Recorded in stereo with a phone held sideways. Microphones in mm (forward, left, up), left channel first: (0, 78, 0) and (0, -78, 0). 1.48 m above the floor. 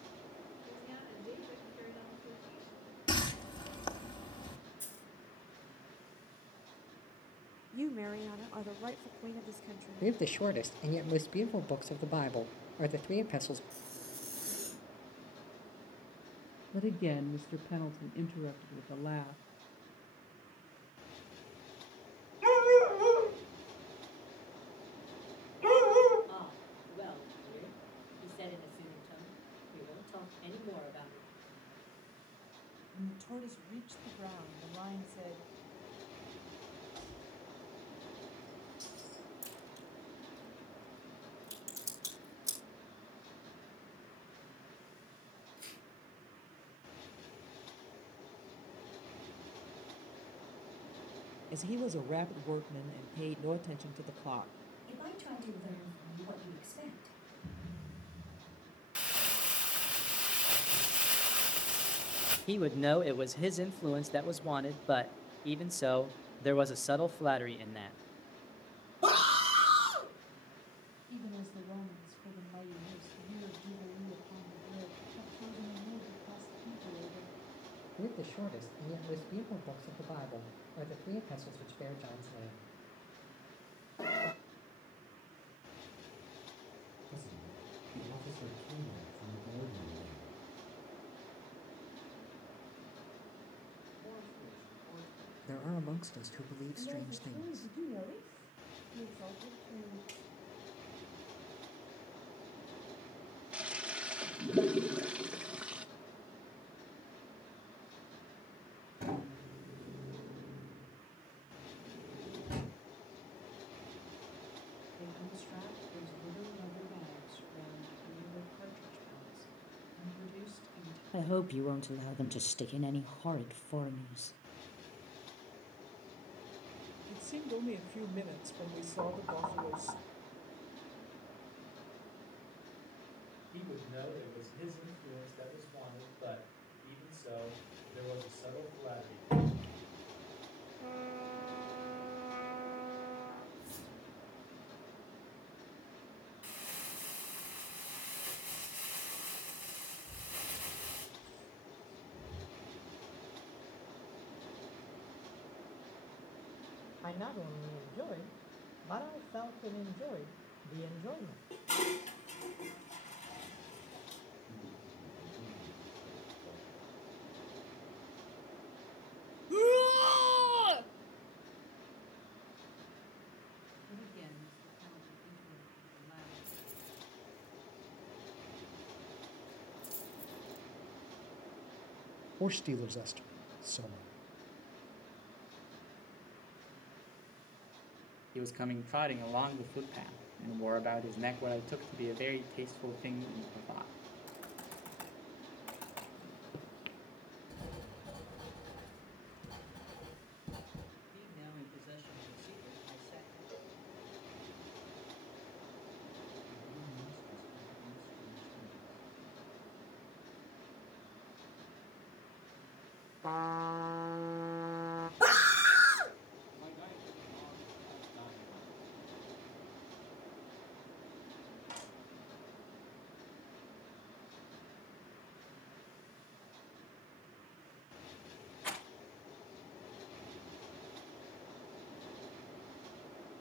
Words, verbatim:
You, Mariana, are the rightful queen of this country. Three of the shortest and yet most beautiful books of the Bible are the three epistles. But again, Mister Pendleton interrupted with a laugh. Ah, well, dear, he said in a soothing tone, we won't talk any more about it. When the tortoise reached the ground, the lion said, as he was a rapid workman and paid no attention to the clock. If I try to learn from you what you expect. He would know it was his influence that was wanted, but even so, there was a subtle flattery in that. Even as the Romans, for the mighty host, the year of Jubilee upon the bridge, kept chosen a move across the people over. With the shortest and yet most beautiful books of the Bible are the three epistles which bear John's name. Listen, the officer came from the boardroom there. There are amongst us who believe strange things. Did you notice? He exalted to... I hope you won't allow them to stick in any horrid foreigners. It seemed only a few minutes when we saw the buffaloes. He would know it was his influence that was wanted, but even so, there was a subtle flattery. I not only enjoyed, but I felt and enjoyed the enjoyment. Horse dealers, Esther. So on. He was coming trotting along the footpath, and wore about his neck what I took to be a very tasteful thing in cravat. Being now in possession of the secret, I sat down.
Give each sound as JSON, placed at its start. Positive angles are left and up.
{"t": 0.7, "sound": "a woman speaking", "side_deg": -70, "distance_m": 4.5}
{"t": 3.1, "sound": "a whoosh", "side_deg": 30, "distance_m": 1.4}
{"t": 4.8, "sound": "a dropped coin", "side_deg": 15, "distance_m": 2.0}
{"t": 7.7, "sound": "a woman speaking", "side_deg": -20, "distance_m": 0.5}
{"t": 10.0, "sound": "a man speaking", "side_deg": 55, "distance_m": 0.6}
{"t": 13.7, "sound": "a zipper", "side_deg": -80, "distance_m": 2.5}
{"t": 16.7, "sound": "a woman speaking", "side_deg": 55, "distance_m": 0.5}
{"t": 22.4, "sound": "a dog barking", "side_deg": -60, "distance_m": 4.0}
{"t": 26.3, "sound": "a woman speaking", "side_deg": 40, "distance_m": 4.0}
{"t": 32.9, "sound": "a woman speaking", "side_deg": -40, "distance_m": 1.8}
{"t": 37.0, "sound": "keys jangling", "side_deg": -25, "distance_m": 5.5}
{"t": 39.4, "sound": "a crack", "side_deg": -20, "distance_m": 6.0}
{"t": 45.6, "sound": "tearing paper", "side_deg": -65, "distance_m": 8.5}
{"t": 51.5, "sound": "a woman speaking", "side_deg": -50, "distance_m": 0.6}
{"t": 54.9, "sound": "a woman speaking", "side_deg": -60, "distance_m": 7.0}
{"t": 57.4, "sound": "a thud", "side_deg": -20, "distance_m": 4.5}
{"t": 59.0, "sound": "crumpling", "side_deg": -5, "distance_m": 1.7}
{"t": 62.5, "sound": "a man speaking", "side_deg": 0, "distance_m": 0.5}
{"t": 69.0, "sound": "a scream", "side_deg": -40, "distance_m": 3.0}
{"t": 71.1, "sound": "a woman speaking", "side_deg": -30, "distance_m": 1.8}
{"t": 78.0, "sound": "a man speaking", "side_deg": 25, "distance_m": 1.5}
{"t": 84.0, "sound": "a cat meowing", "side_deg": 20, "distance_m": 0.7}
{"t": 87.1, "sound": "a man speaking", "side_deg": -50, "distance_m": 7.0}
{"t": 93.9, "sound": "a man speaking", "side_deg": 35, "distance_m": 4.5}
{"t": 95.5, "sound": "a man speaking", "side_deg": 20, "distance_m": 0.8}
{"t": 96.8, "sound": "a woman speaking", "side_deg": -10, "distance_m": 1.7}
{"t": 100.1, "sound": "a snare drum", "side_deg": -60, "distance_m": 4.0}
{"t": 103.5, "sound": "a toilet flushing", "side_deg": -5, "distance_m": 0.7}
{"t": 109.0, "sound": "a sliding door", "side_deg": -80, "distance_m": 7.5}
{"t": 115.0, "sound": "a woman speaking", "side_deg": 5, "distance_m": 6.5}
{"t": 121.1, "sound": "a woman speaking", "side_deg": 45, "distance_m": 0.6}
{"t": 127.1, "sound": "a woman speaking", "side_deg": -50, "distance_m": 0.9}
{"t": 129.0, "sound": "knocking", "side_deg": -20, "distance_m": 4.0}
{"t": 133.5, "sound": "a man speaking", "side_deg": -85, "distance_m": 9.5}
{"t": 139.3, "sound": "dripping", "side_deg": -50, "distance_m": 1.0}
{"t": 140.8, "sound": "a trumpet", "side_deg": -80, "distance_m": 2.0}
{"t": 143.6, "sound": "a whoosh", "side_deg": 25, "distance_m": 3.5}
{"t": 146.4, "sound": "crumpling", "side_deg": -10, "distance_m": 4.5}
{"t": 150.1, "sound": "footsteps", "side_deg": -65, "distance_m": 3.5}
{"t": 157.0, "sound": "a man speaking", "side_deg": 20, "distance_m": 0.9}
{"t": 161.5, "sound": "dishes clattering", "side_deg": 50, "distance_m": 1.1}
{"t": 164.5, "sound": "a man speaking", "side_deg": 45, "distance_m": 2.5}
{"t": 169.5, "sound": "a shout", "side_deg": -50, "distance_m": 0.7}
{"t": 173.9, "sound": "a woman speaking", "side_deg": 10, "distance_m": 3.5}
{"t": 176.4, "sound": "keys jangling", "side_deg": 35, "distance_m": 1.5}
{"t": 182.4, "sound": "a man speaking", "side_deg": -55, "distance_m": 0.6}
{"t": 188.3, "sound": "a man speaking", "side_deg": -70, "distance_m": 1.1}
{"t": 194.3, "sound": "typing on a keyboard", "side_deg": -10, "distance_m": 5.5}
{"t": 196.2, "sound": "a microwave", "side_deg": 35, "distance_m": 0.6}
{"t": 197.5, "sound": "writing", "side_deg": -25, "distance_m": 5.0}
{"t": 201.1, "sound": "a man speaking", "side_deg": -75, "distance_m": 2.5}
{"t": 203.5, "sound": "a cowbell", "side_deg": 5, "distance_m": 6.5}
{"t": 206.5, "sound": "a man speaking", "side_deg": -80, "distance_m": 7.0}
{"t": 213.2, "sound": "a trumpet", "side_deg": -20, "distance_m": 0.7}
{"t": 215.2, "sound": "a scream", "side_deg": -15, "distance_m": 2.5}
{"t": 216.5, "sound": "a man speaking", "side_deg": 40, "distance_m": 3.0}
{"t": 221.7, "sound": "a clap", "side_deg": -65, "distance_m": 5.0}
{"t": 228.6, "sound": "a rattle", "side_deg": 10, "distance_m": 7.0}